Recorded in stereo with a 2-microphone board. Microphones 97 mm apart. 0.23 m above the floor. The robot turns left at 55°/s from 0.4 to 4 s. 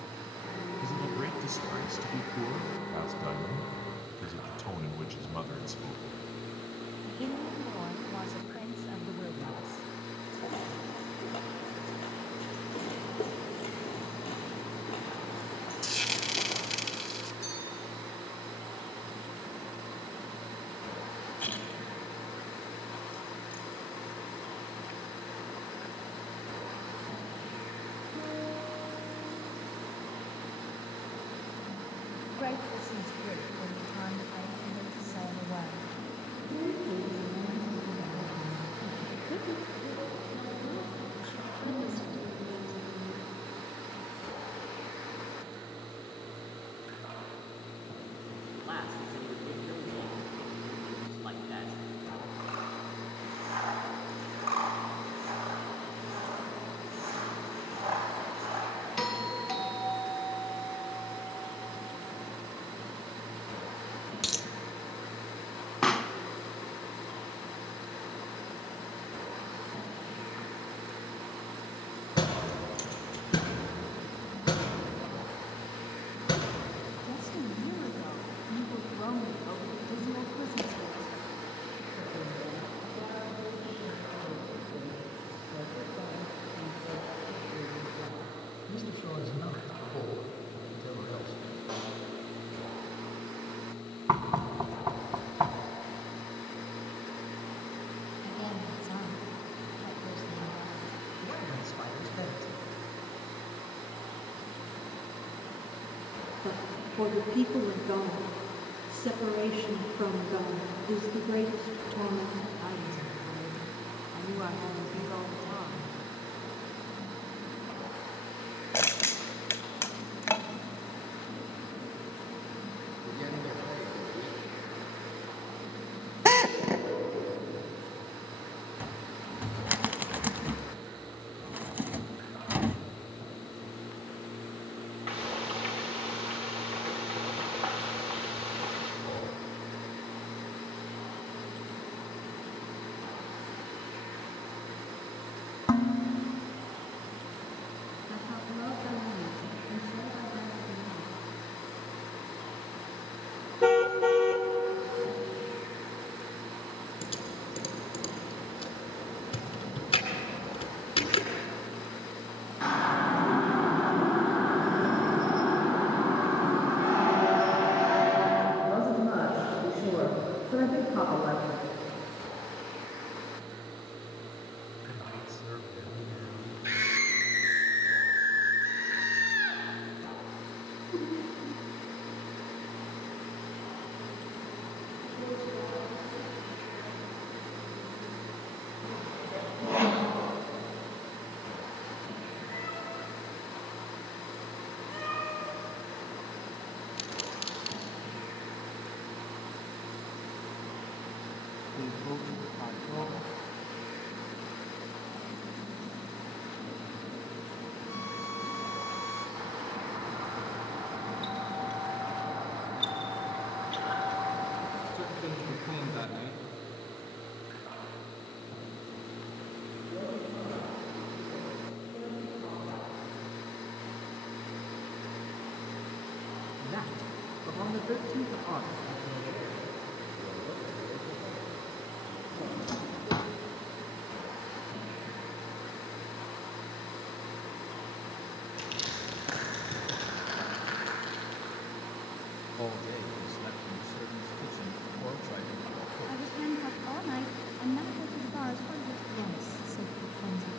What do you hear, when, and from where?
0.8 s a man speaking: 5° right, 1.9 m; by 6.3 s straight behind, 1.9 m
7.0 s a woman speaking: centre (ahead or behind), 1.0 m
10.2 s a rattle: 65° left (ahead or behind), 5 m
15.8 s frying: centre (ahead or behind), 1.2 m
17.4 s a bell: 25° left (ahead or behind), 4.5 m
21.4 s a splash: 15° left (ahead or behind), 0.9 m
28.1 s a guitar: 55° right (ahead or behind), 5.5 m
32.4 s a woman speaking: 25° left (ahead or behind), 1.2 m
36.4 s a woman speaking: 80° right, 5 m
39.1 s a woman speaking: 65° left (ahead or behind), 3 m
41.6 s a woman speaking: 50° right (ahead or behind), 3.5 m
48.6 s a man speaking: 35° right (ahead or behind), 2.5 m
52.4 s a zipper: 85° right, 8 m
59.0 s a doorbell: 5° left (ahead or behind), 3.5 m
64.2 s a dropped coin: centre (ahead or behind), 0.8 m
65.8 s a pop: 5° left (ahead or behind), 0.8 m
72.2 s a door slam: 45° left (ahead or behind), 3 m
77.0 s a woman speaking: 45° left (ahead or behind), 2 m
80.6 s breaking glass: 75° right (ahead or behind), 2.5 m
82.0 s a woman speaking: 70° right (ahead or behind), 4.5 m
88.7 s a man speaking: 50° left (ahead or behind), 2.5 m
91.7 s a snare drum: 45° right (ahead or behind), 4.5 m
94.1 s knocking: 40° right (ahead or behind), 1.4 m
98.2 s a woman speaking: 50° left (ahead or behind), 2 m
101.2 s a man speaking: 40° left (ahead or behind), 1.9 m
106.4 s a woman speaking: 55° right (ahead or behind), 2.5 m
112.6 s a woman speaking: 25° right (ahead or behind), 2.5 m
118.7 s crushing: 25° left (ahead or behind), 1.0 m
123.0 s a man speaking: 50° right (ahead or behind), 2.5 m
126.2 s a drill: 25° right (ahead or behind), 1.1 m
128.8 s a cupboard door: 20° right (ahead or behind), 0.5 m
135.1 s frying: 85° right, 5 m
139.0 s breathing: 65° left (ahead or behind), 1.5 m
145.7 s dishes clattering: 40° left (ahead or behind), 1.2 m
148.1 s a woman speaking: 30° right (ahead or behind), 3 m
153.6 s a car horn: 10° right (ahead or behind), 2.5 m
157.0 s typing on a keyboard: 70° left (ahead or behind), 2.5 m
162.6 s a siren: 10° left (ahead or behind), 5 m; by 168.4 s 35° right (ahead or behind), 5.5 m
168.6 s a woman speaking: centre (ahead or behind), 4.5 m
174.9 s a man speaking: 35° right (ahead or behind), 2 m
176.6 s a scream: 35° right (ahead or behind), 3 m
180.9 s laughter: 40° left (ahead or behind), 2.0 m
185.0 s a woman speaking: 60° right (ahead or behind), 4 m
188.8 s sawing: 25° right (ahead or behind), 4.5 m
192.5 s a cat meowing: 20° left (ahead or behind), 9.5 m
197.0 s a pop: 70° left (ahead or behind), 2.5 m
201.8 s a man speaking: 25° left (ahead or behind), 1.2 m
207.9 s a violin: 25° left (ahead or behind), 1.8 m
209.4 s a doorbell: 55° right (ahead or behind), 2.5 m
214.9 s a man speaking: 20° right (ahead or behind), 2 m
219.8 s a woman speaking: 15° right (ahead or behind), 5.5 m
226.6 s a man speaking: 35° right (ahead or behind), 2.5 m
228.8 s a man speaking: 75° right (ahead or behind), 5.5 m
232.3 s a drawer: 45° left (ahead or behind), 0.6 m
238.6 s crushing: 65° right (ahead or behind), 5 m
242.6 s a man speaking: 30° left (ahead or behind), 1.2 m
246.1 s a woman speaking: centre (ahead or behind), 1.3 m
249.1 s a woman speaking: 35° left (ahead or behind), 1.9 m